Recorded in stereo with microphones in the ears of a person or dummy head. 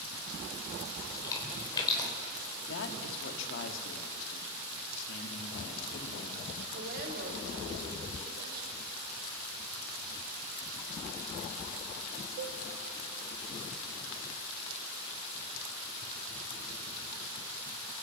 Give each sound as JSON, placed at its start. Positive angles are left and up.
{"t": 1.0, "sound": "chewing", "side_deg": 20, "distance_m": 4.0}
{"t": 2.6, "sound": "a man speaking", "side_deg": 70, "distance_m": 2.0}
{"t": 6.7, "sound": "a woman speaking", "side_deg": -50, "distance_m": 4.5}
{"t": 12.4, "sound": "a cowbell", "side_deg": -45, "distance_m": 1.7}